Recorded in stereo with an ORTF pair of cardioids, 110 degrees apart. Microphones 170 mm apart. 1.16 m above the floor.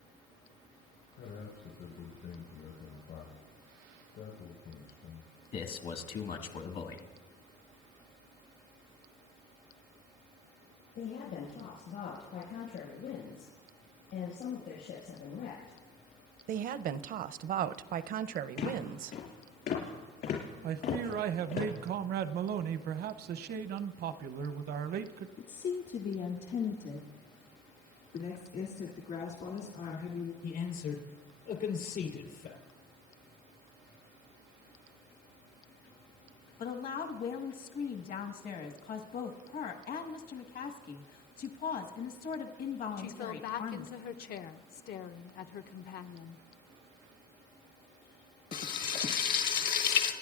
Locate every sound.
1.2 s a man speaking: 65° left, 5 m
5.5 s a man speaking: 60° left, 1.6 m
11.0 s a woman speaking: 70° left, 5.5 m
16.5 s a woman speaking: 60° right, 0.6 m
18.6 s footsteps: 70° left, 5 m
20.6 s a man speaking: 70° right, 0.7 m
25.4 s a woman speaking: 55° left, 1.8 m
28.1 s a woman speaking: 65° left, 2.5 m
30.4 s a man speaking: 65° left, 4 m
36.6 s a woman speaking: 60° left, 1.5 m
43.0 s a woman speaking: 65° left, 0.8 m
48.5 s frying: 65° left, 1.3 m